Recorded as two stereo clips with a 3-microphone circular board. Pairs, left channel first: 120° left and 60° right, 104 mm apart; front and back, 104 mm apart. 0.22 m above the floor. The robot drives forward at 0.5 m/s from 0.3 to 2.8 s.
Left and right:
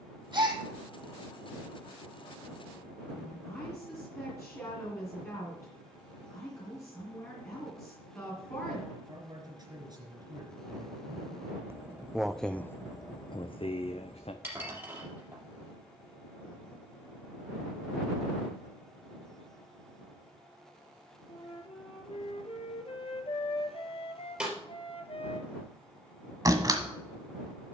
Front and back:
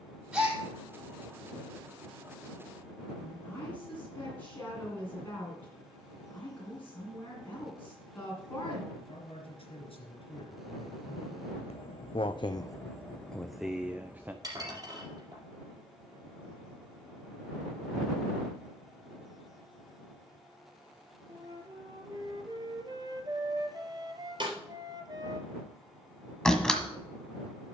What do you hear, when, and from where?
0.3 s a gasp: 100° right, 5 m
3.2 s a woman speaking: 65° left, 2.5 m
8.9 s a man speaking: 15° right, 3 m
11.7 s footsteps: 10° left, 0.8 m; by 14.3 s 110° left, 1.1 m
14.4 s dishes clattering: 125° right, 4 m
21.3 s a flute: 135° left, 1.0 m
24.4 s a snare drum: 140° right, 3.5 m
26.4 s a door slam: 80° right, 1.4 m